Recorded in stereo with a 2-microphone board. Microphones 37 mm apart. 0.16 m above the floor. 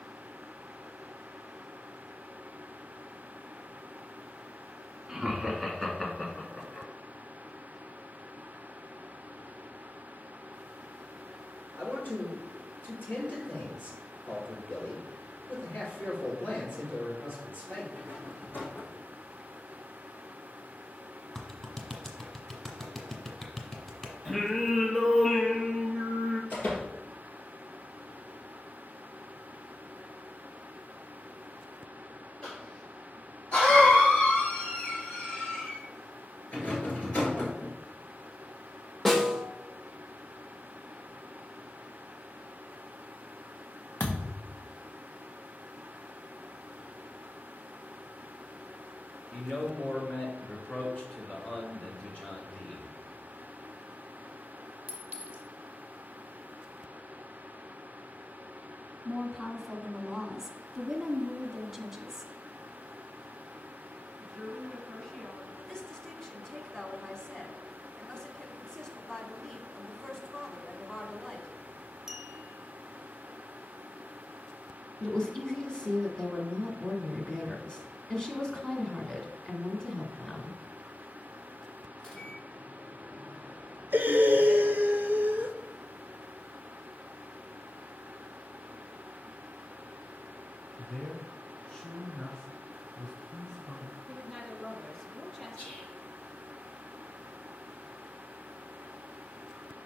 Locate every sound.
5.1 s laughter: 10° right (ahead or behind), 2 m; by 6.9 s 40° left (ahead or behind), 2.5 m
11.8 s a man speaking: 65° left (ahead or behind), 3 m
17.9 s a rattle: 55° left (ahead or behind), 3.5 m
21.4 s a clap: 15° left (ahead or behind), 1.5 m
24.2 s singing: 5° left (ahead or behind), 1.9 m
26.5 s a door slam: 55° left (ahead or behind), 2.5 m
32.4 s a cough: 30° left (ahead or behind), 2.5 m
36.5 s a rattle: 45° left (ahead or behind), 3 m
39.0 s a snare drum: 5° left (ahead or behind), 2.5 m
44.0 s a thud: 85° left, 1.8 m
49.3 s a man speaking: 45° left (ahead or behind), 2 m
54.9 s a clink: 45° right (ahead or behind), 1.4 m
59.0 s a woman speaking: 10° right (ahead or behind), 1.0 m
64.2 s a woman speaking: 15° left (ahead or behind), 1.5 m
65.6 s a woman speaking: 20° left (ahead or behind), 1.2 m
72.1 s a clink: 10° right (ahead or behind), 1.0 m
75.0 s a woman speaking: 25° left (ahead or behind), 1.4 m
82.0 s a microwave: 20° left (ahead or behind), 3.5 m
83.9 s breathing: 65° right (ahead or behind), 0.8 m
90.8 s a man speaking: 15° left (ahead or behind), 1.7 m
94.1 s a woman speaking: 5° left (ahead or behind), 1.5 m
95.5 s whispering: 45° left (ahead or behind), 2 m